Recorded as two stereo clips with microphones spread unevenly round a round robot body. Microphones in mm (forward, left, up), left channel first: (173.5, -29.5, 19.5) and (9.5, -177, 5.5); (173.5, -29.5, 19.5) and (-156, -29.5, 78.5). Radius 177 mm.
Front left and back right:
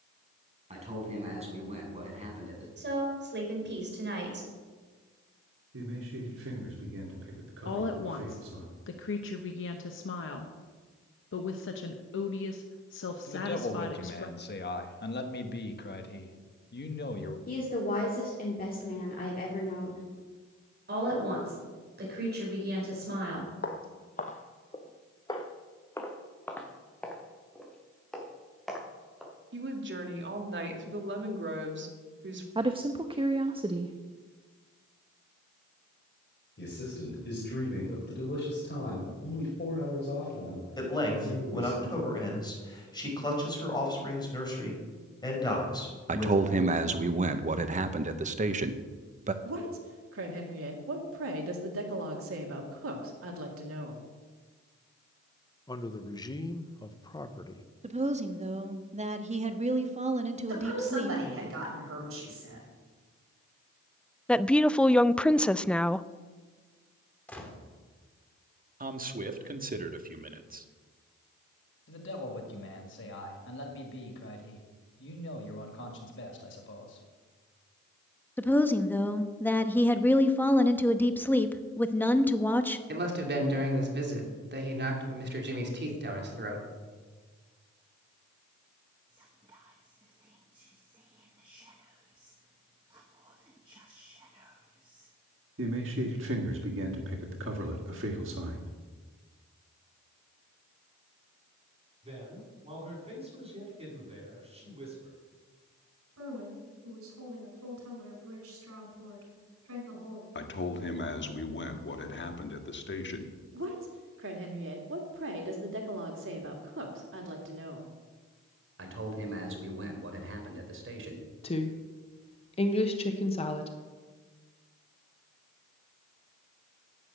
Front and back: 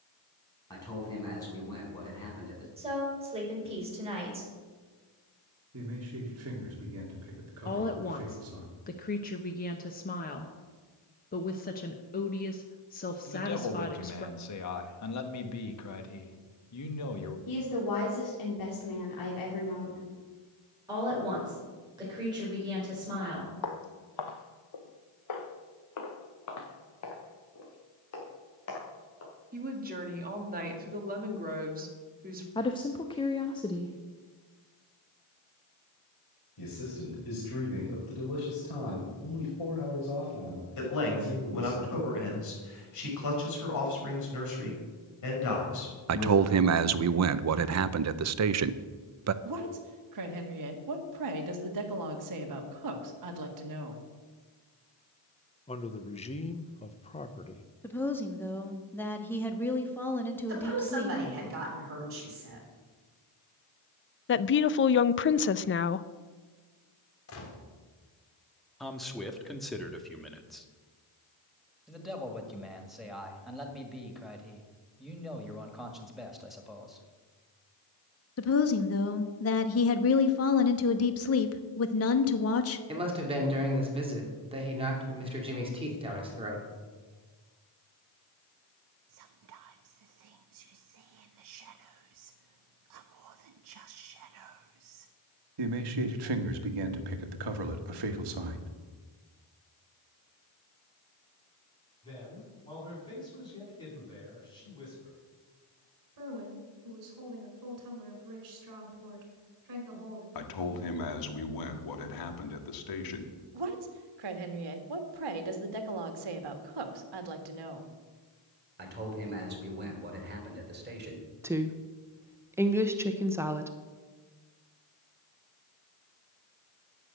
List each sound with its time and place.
0.7 s a man speaking: 80° right, 7.5 m
2.8 s a woman speaking: 105° right, 4.5 m
5.7 s a man speaking: 135° right, 3 m
7.7 s a woman speaking: 50° left, 0.9 m
13.3 s a man speaking: 10° left, 1.7 m
17.5 s a woman speaking: 5° right, 2.5 m
20.9 s a woman speaking: 100° right, 4.5 m
23.6 s footsteps: 30° left, 1.4 m; by 29.3 s 50° right, 6 m
29.5 s a woman speaking: 115° right, 2.5 m
32.5 s a woman speaking: 70° right, 1.0 m
36.6 s a man speaking: 5° left, 4.5 m
40.8 s a man speaking: 30° right, 6 m
46.1 s a man speaking: 165° right, 0.7 m
49.4 s a woman speaking: 150° right, 1.9 m
55.7 s a man speaking: 15° right, 1.0 m
57.8 s a woman speaking: 80° right, 1.6 m
60.5 s a woman speaking: 130° right, 6 m
64.3 s a woman speaking: 45° right, 0.6 m
67.3 s a gunshot: 40° right, 3 m
68.8 s a man speaking: 90° right, 1.5 m
71.9 s a man speaking: 85° left, 1.8 m
78.4 s a woman speaking: 40° right, 1.1 m
82.9 s a man speaking: 105° right, 3 m
89.1 s whispering: 150° left, 0.6 m
95.6 s a man speaking: straight behind, 1.5 m
102.0 s a man speaking: 75° right, 8 m
106.2 s a woman speaking: 155° right, 5 m
110.3 s a man speaking: 10° left, 1.7 m
113.5 s a woman speaking: 175° left, 1.7 m
118.8 s a man speaking: 120° right, 3.5 m
121.4 s a woman speaking: 85° left, 0.9 m